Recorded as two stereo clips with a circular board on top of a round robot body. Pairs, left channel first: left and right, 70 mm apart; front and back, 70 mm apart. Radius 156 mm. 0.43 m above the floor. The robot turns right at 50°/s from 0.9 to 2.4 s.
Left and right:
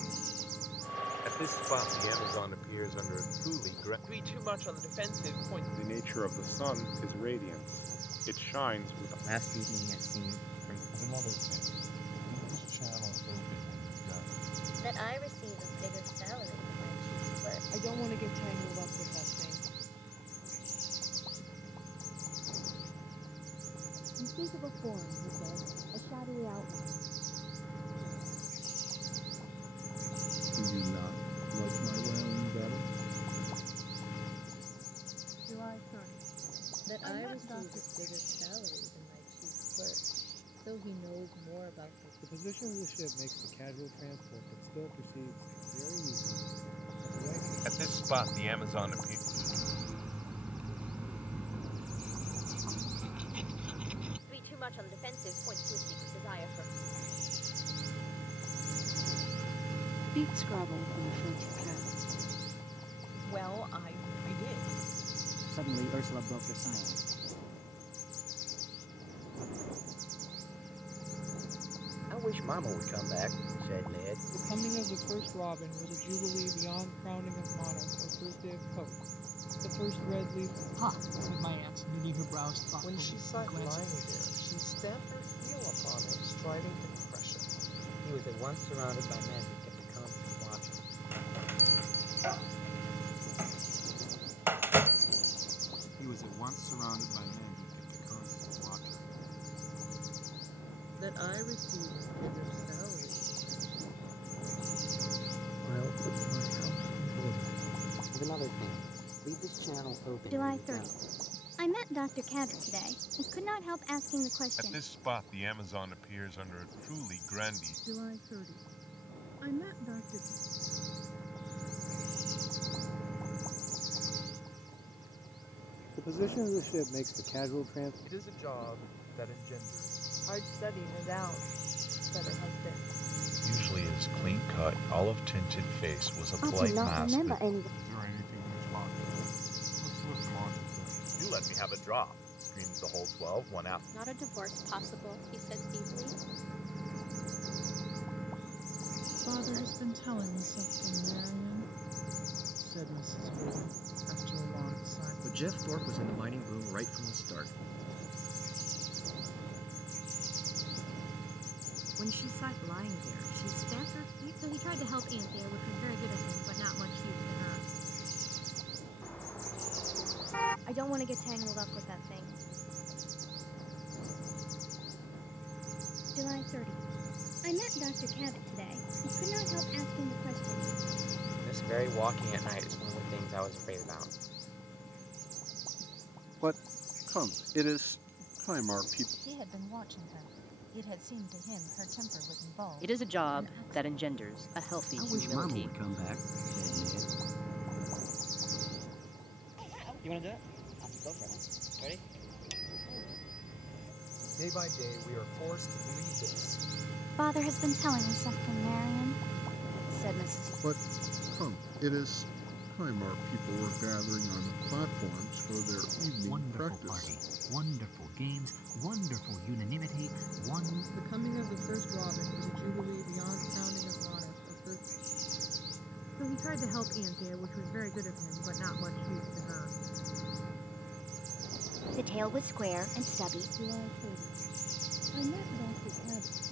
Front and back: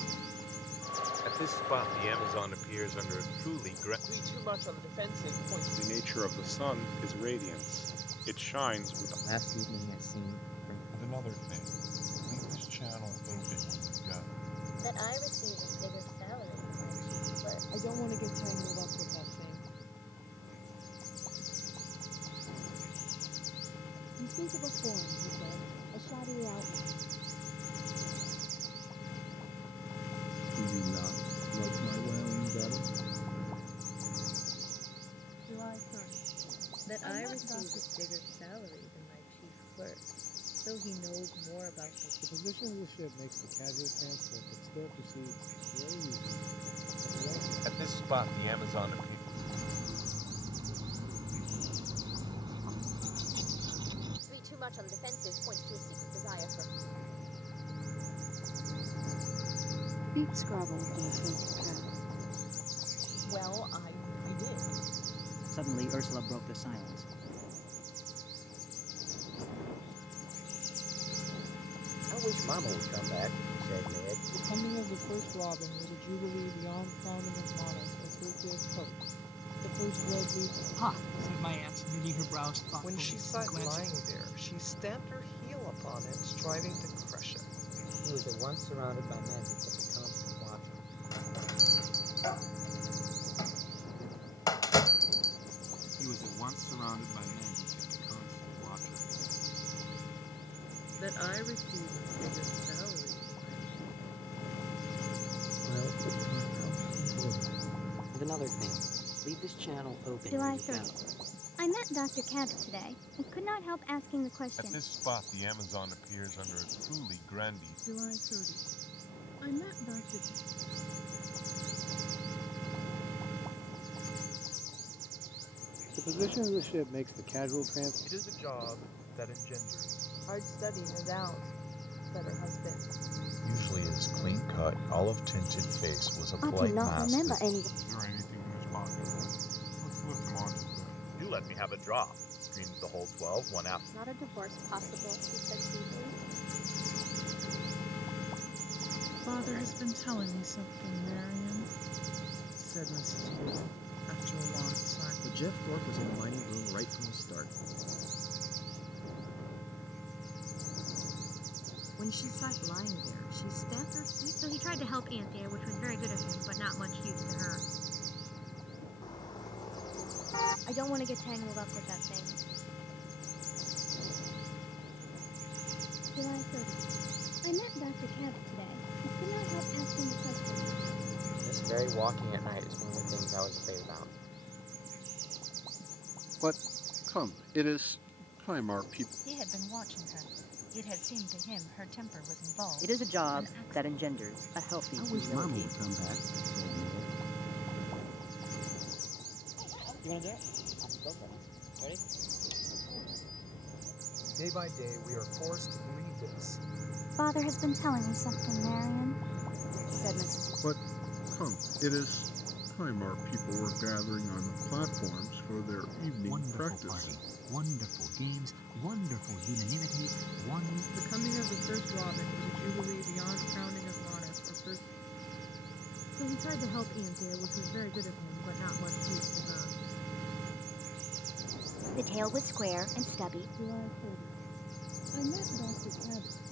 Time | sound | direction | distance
1.2 | a man speaking | 25° left | ?
4.1 | a woman speaking | 160° right | ?
5.8 | a man speaking | 90° left | ?
9.2 | a man speaking | 10° left | ?
10.9 | a man speaking | 75° right | ?
14.8 | a woman speaking | 5° right | ?
17.7 | a woman speaking | straight ahead | ?
24.2 | a woman speaking | 30° right | ?
30.6 | a man speaking | 45° right | ?
35.5 | a woman speaking | 35° left | ?
36.9 | a woman speaking | 65° right | ?
42.2 | a man speaking | 30° left | ?
47.6 | a man speaking | 165° right | ?
49.3 | cutlery clinking | 165° right | ?
54.3 | a woman speaking | 155° left | ?
60.1 | a woman speaking | 160° right | ?
63.3 | a woman speaking | 15° left | ?
65.5 | a man speaking | 95° right | ?
72.1 | a man speaking | 155° right | ?
74.3 | a woman speaking | 15° left | ?
80.8 | a man speaking | 90° right | ?
82.8 | a woman speaking | 85° left | ?
88.0 | a man speaking | 155° right | ?
91.1 | a bell | 30° right | ?
96.0 | a man speaking | 50° left | ?
101.0 | a woman speaking | 70° right | ?
105.6 | a man speaking | 25° left | ?
108.1 | a man speaking | 105° left | ?
110.3 | a woman speaking | 25° left | ?
114.6 | a man speaking | straight ahead | ?
117.9 | a woman speaking | 40° right | ?
126.0 | a man speaking | 125° left | ?
128.0 | a woman speaking | 55° left | ?
130.3 | a woman speaking | 30° left | ?
133.4 | a man speaking | 15° right | ?
136.4 | a woman speaking | 50° right | ?
137.8 | a man speaking | 50° right | ?
141.2 | a man speaking | 45° left | ?
143.9 | a woman speaking | 170° left | ?
149.3 | a woman speaking | 95° right | ?
155.2 | a man speaking | 10° right | ?
162.0 | a woman speaking | 30° right | ?
164.4 | a woman speaking | 80° right | ?
169.0 | a car horn | 20° left | ?
170.7 | a woman speaking | 45° right | ?
176.2 | a woman speaking | straight ahead | ?
181.4 | a man speaking | 170° left | ?
186.4 | a man speaking | 125° right | ?
189.2 | a woman speaking | 80° right | ?
192.8 | a woman speaking | 170° left | ?
195.0 | a man speaking | 155° right | ?
199.6 | a bicycle bell | 5° right | ?
204.4 | a man speaking | 135° left | ?
207.2 | a woman speaking | 15° right | ?
210.6 | a man speaking | 55° right | ?
216.3 | a man speaking | 145° right | ?
220.9 | a woman speaking | 80° right | ?
226.2 | a woman speaking | 20° left | ?
232.0 | a woman speaking | 145° right | ?
233.6 | a woman speaking | 40° right | ?